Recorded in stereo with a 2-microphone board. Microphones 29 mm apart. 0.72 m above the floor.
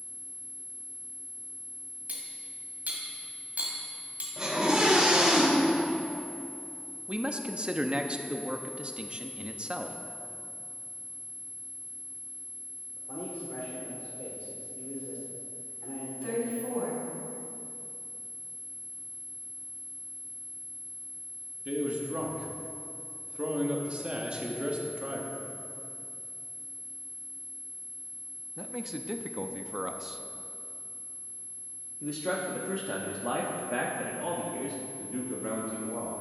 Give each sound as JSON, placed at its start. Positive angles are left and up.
{"t": 2.1, "sound": "cutlery clinking", "side_deg": -60, "distance_m": 2.5}
{"t": 4.4, "sound": "a scream", "side_deg": -25, "distance_m": 3.5}
{"t": 7.1, "sound": "a man speaking", "side_deg": -30, "distance_m": 0.6}
{"t": 13.0, "sound": "a man speaking", "side_deg": 55, "distance_m": 1.9}
{"t": 16.2, "sound": "a woman speaking", "side_deg": 35, "distance_m": 4.0}
{"t": 21.6, "sound": "a man speaking", "side_deg": -35, "distance_m": 1.4}
{"t": 28.6, "sound": "a man speaking", "side_deg": -10, "distance_m": 0.5}
{"t": 32.0, "sound": "a man speaking", "side_deg": 15, "distance_m": 0.9}
{"t": 35.0, "sound": "a man speaking", "side_deg": 35, "distance_m": 1.3}